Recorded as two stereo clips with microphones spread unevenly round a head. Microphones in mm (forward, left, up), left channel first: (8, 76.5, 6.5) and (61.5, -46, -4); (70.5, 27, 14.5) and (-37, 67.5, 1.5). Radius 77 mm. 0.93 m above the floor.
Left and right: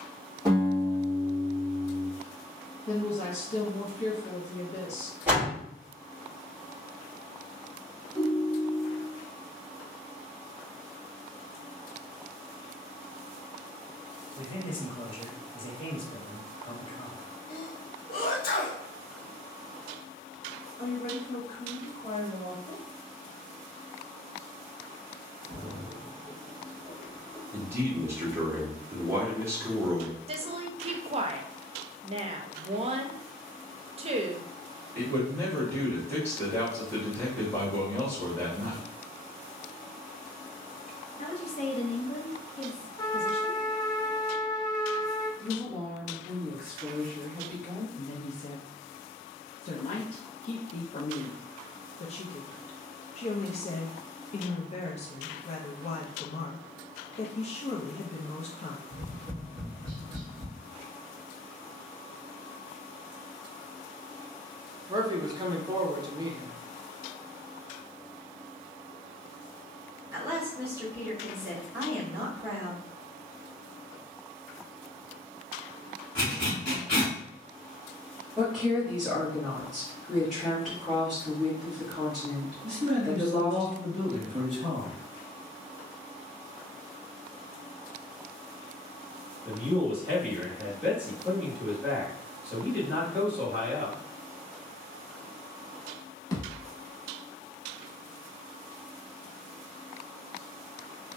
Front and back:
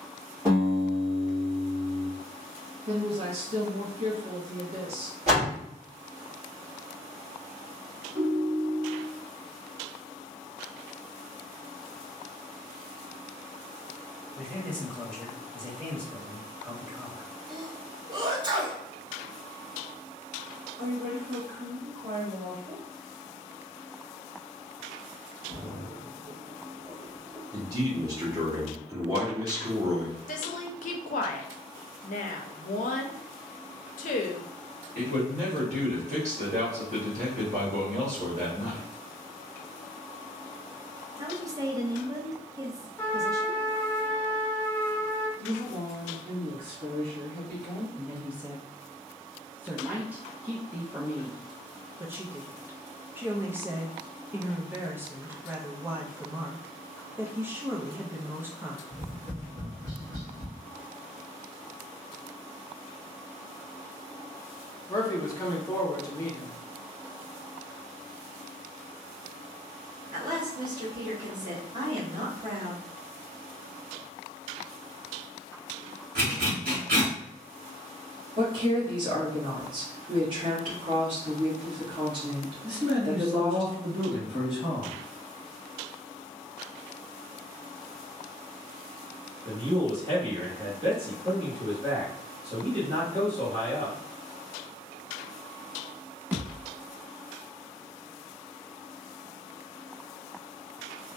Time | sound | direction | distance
0.5 | a guitar | 130° right | 1.7 m
2.9 | a woman speaking | 160° left | 0.7 m
5.3 | a door slam | 150° right | 1.4 m
8.2 | a ringtone | 165° right | 1.8 m
14.3 | a man speaking | 75° left | 1.0 m
17.5 | a sneeze | 115° left | 1.0 m
20.8 | a woman speaking | 175° right | 1.6 m
25.5 | a splash | 130° right | 1.4 m
27.5 | a man speaking | 140° right | 0.9 m
30.3 | a woman speaking | 25° right | 0.6 m
35.0 | a man speaking | 170° right | 1.7 m
41.2 | a woman speaking | 130° left | 0.6 m
43.0 | a trumpet | 55° left | 0.7 m
45.4 | a woman speaking | 155° right | 1.4 m
48.0 | a woman speaking | 95° left | 0.5 m
52.0 | a woman speaking | 105° left | 0.5 m
58.9 | tapping | 135° right | 1.6 m
64.9 | a man speaking | 70° right | 0.6 m
70.1 | a woman speaking | 140° right | 1.1 m
76.2 | a zipper | 165° right | 1.7 m
78.4 | a woman speaking | 155° right | 1.4 m
82.6 | a man speaking | 120° right | 1.7 m
89.5 | a man speaking | 150° right | 1.9 m
96.3 | a thud | 85° left | 0.9 m